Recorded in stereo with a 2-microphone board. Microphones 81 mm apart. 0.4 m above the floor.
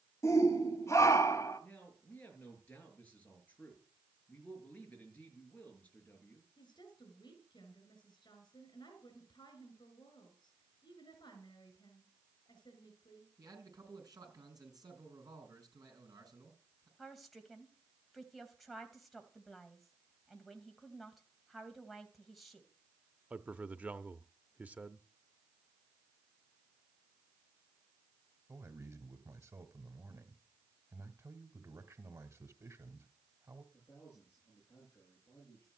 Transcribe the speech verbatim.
Now, we have no doubt this is all true. We will believe it, indeed we will, Mister W. He's just a weed killer, Missus Johnson, and I wouldn't tie him for worlds, even if I married him, I said meekly. He added a couple of shotguns and several revolvers to my own arsenal. Horror-stricken, Frithiof tried to stop the blaze, and when he could not, hurried away to his ship. I prefer the jungle, he said. So I reasoned with myself in the morning. Can I tell you the direction of my suspicions? How the thousands, on the contrary, bondage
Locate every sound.
0.2 s a shout: 35° left (ahead or behind), 2.5 m
1.6 s a man speaking: 20° left (ahead or behind), 6.5 m
6.6 s a woman speaking: 60° left (ahead or behind), 5.5 m
13.4 s a man speaking: 50° right (ahead or behind), 5 m
17.0 s a woman speaking: centre (ahead or behind), 2.5 m
23.3 s a man speaking: 15° right (ahead or behind), 0.8 m
28.5 s a man speaking: 35° right (ahead or behind), 1.7 m
33.7 s a man speaking: 30° left (ahead or behind), 9 m